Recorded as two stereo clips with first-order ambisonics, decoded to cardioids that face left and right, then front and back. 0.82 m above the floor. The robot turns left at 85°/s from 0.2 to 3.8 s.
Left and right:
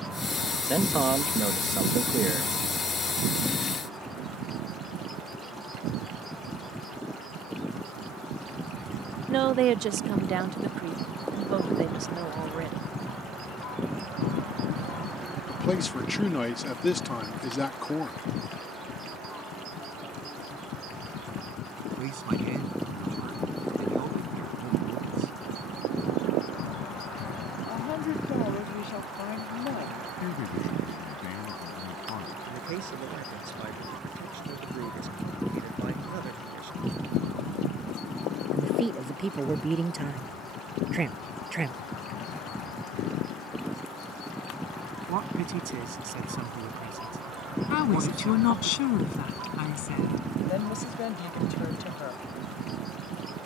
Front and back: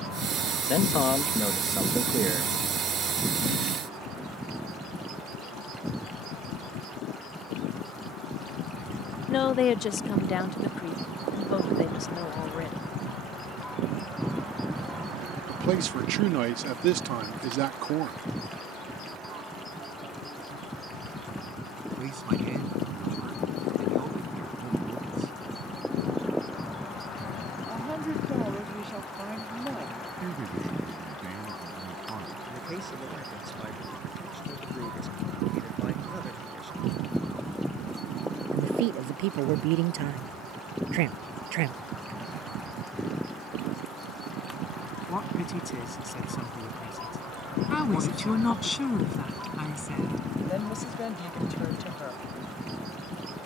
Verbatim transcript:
Then Tom noticed something queer. No, they had just come down to the creek, and both of them must know already. The place for true knights at this time is that corn. Place my hand on the turn, and open your own woods. A hundred dollars we shall find none. Here we go. In the case of the weapon spider, the condition of the breed is complicated by another condition. The feet of the people were beating time. Tramp, tramp. What pity 'tis, said some who were present. How is it you are not sure of that, I said. Then Missus Van Degen turned to her.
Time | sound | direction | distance
0.7 | a man speaking | 10° right | ?
9.3 | a woman speaking | 50° right | ?
15.5 | a man speaking | 170° left | ?
21.8 | a man speaking | 120° right | ?
27.7 | a woman speaking | 95° left | ?
30.2 | a man speaking | 110° left | ?
32.5 | a man speaking | 95° right | ?
38.5 | a man speaking | 170° right | ?
45.1 | a man speaking | 75° right | ?
47.7 | a woman speaking | 80° left | ?
50.5 | a woman speaking | 65° left | ?